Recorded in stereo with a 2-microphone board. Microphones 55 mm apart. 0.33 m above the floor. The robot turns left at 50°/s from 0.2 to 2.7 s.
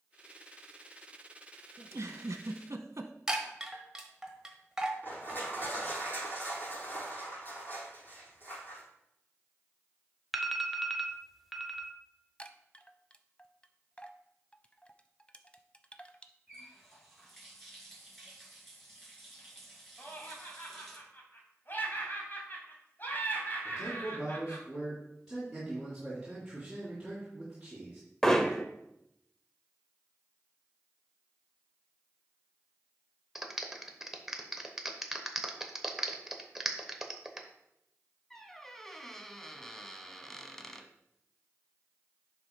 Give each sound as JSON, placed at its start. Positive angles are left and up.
{"t": 1.8, "sound": "a giggle", "azimuth_deg": -65, "distance_m": 0.6}
{"t": 3.3, "sound": "a chime", "side_deg": -10, "distance_m": 1.4}
{"t": 5.0, "sound": "crushing", "side_deg": 40, "distance_m": 4.5}
{"t": 10.3, "sound": "an alarm", "side_deg": -5, "distance_m": 0.7}
{"t": 12.4, "sound": "a chime", "side_deg": 25, "distance_m": 0.5}
{"t": 16.5, "sound": "a running tap", "side_deg": 5, "distance_m": 3.0}
{"t": 20.0, "sound": "laughter", "side_deg": 40, "distance_m": 2.0}
{"t": 23.6, "sound": "a man speaking", "side_deg": -10, "distance_m": 3.5}
{"t": 28.2, "sound": "hammering", "side_deg": 10, "distance_m": 0.8}
{"t": 33.4, "sound": "a clap", "side_deg": -10, "distance_m": 0.9}
{"t": 38.3, "sound": "a squeak", "side_deg": 5, "distance_m": 0.8}